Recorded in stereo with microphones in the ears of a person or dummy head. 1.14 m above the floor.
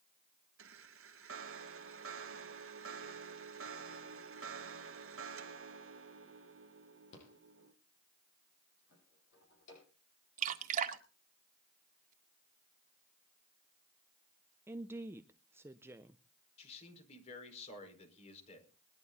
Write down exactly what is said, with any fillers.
Indeed, said Jane. She seemed to be very sorry that he is dead.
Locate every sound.
0.6 s a chime: 65° right (ahead or behind), 1.6 m
7.1 s a rattle: 70° left (ahead or behind), 7 m
10.4 s dripping: 45° right (ahead or behind), 1.8 m
14.7 s a woman speaking: 10° right (ahead or behind), 0.6 m
16.6 s a man speaking: 35° left (ahead or behind), 5 m